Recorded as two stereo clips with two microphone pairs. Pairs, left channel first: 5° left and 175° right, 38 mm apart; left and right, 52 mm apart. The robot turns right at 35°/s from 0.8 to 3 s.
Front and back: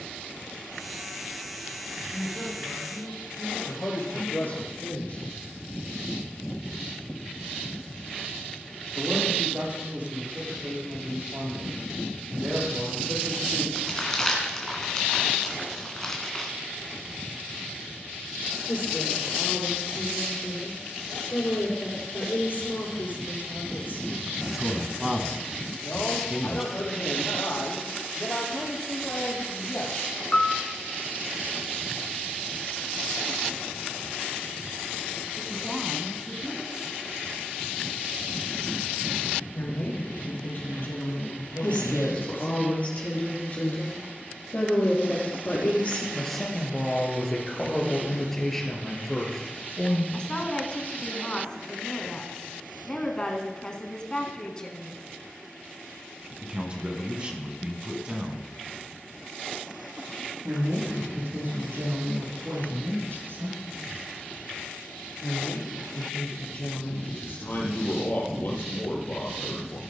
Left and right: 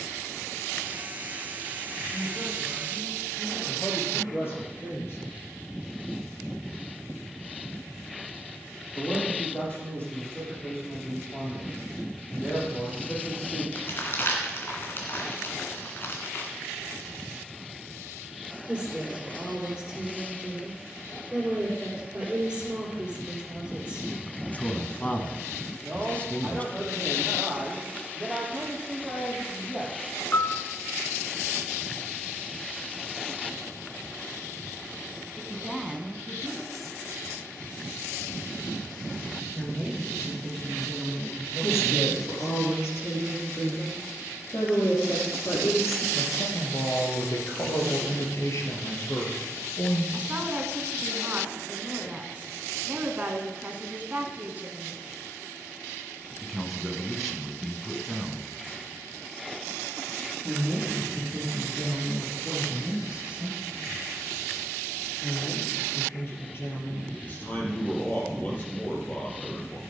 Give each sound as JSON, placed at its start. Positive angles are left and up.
{"t": 2.1, "sound": "a man speaking", "azimuth_deg": -145, "distance_m": 1.9}
{"t": 3.6, "sound": "a man speaking", "azimuth_deg": 45, "distance_m": 3.5}
{"t": 8.9, "sound": "a man speaking", "azimuth_deg": 150, "distance_m": 7.0}
{"t": 13.8, "sound": "crumpling", "azimuth_deg": 75, "distance_m": 2.0}
{"t": 18.7, "sound": "a woman speaking", "azimuth_deg": -20, "distance_m": 5.0}
{"t": 24.3, "sound": "a man speaking", "azimuth_deg": 110, "distance_m": 1.3}
{"t": 25.8, "sound": "a man speaking", "azimuth_deg": -15, "distance_m": 4.5}
{"t": 30.3, "sound": "a piano", "azimuth_deg": 60, "distance_m": 1.2}
{"t": 35.4, "sound": "a woman speaking", "azimuth_deg": -175, "distance_m": 1.1}
{"t": 39.5, "sound": "a woman speaking", "azimuth_deg": 0, "distance_m": 3.5}
{"t": 41.6, "sound": "a woman speaking", "azimuth_deg": 55, "distance_m": 5.0}
{"t": 46.1, "sound": "a man speaking", "azimuth_deg": 85, "distance_m": 2.5}
{"t": 50.1, "sound": "a woman speaking", "azimuth_deg": -50, "distance_m": 1.7}
{"t": 56.4, "sound": "a man speaking", "azimuth_deg": 175, "distance_m": 1.7}
{"t": 60.4, "sound": "a woman speaking", "azimuth_deg": -160, "distance_m": 7.5}
{"t": 65.2, "sound": "a woman speaking", "azimuth_deg": 50, "distance_m": 3.5}
{"t": 67.1, "sound": "a man speaking", "azimuth_deg": 30, "distance_m": 4.0}